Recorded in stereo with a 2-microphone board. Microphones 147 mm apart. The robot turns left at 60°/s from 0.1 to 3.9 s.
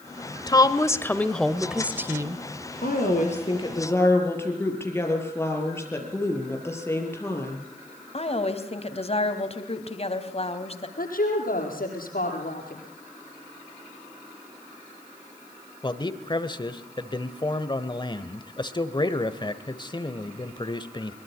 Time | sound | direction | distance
0.5 | a woman speaking | 65° left | 1.3 m
2.8 | a woman speaking | 85° left | 5.5 m
8.1 | a woman speaking | 45° left (ahead or behind) | 2.5 m
11.0 | a woman speaking | 85° left | 8.5 m
15.8 | a man speaking | 30° left (ahead or behind) | 1.6 m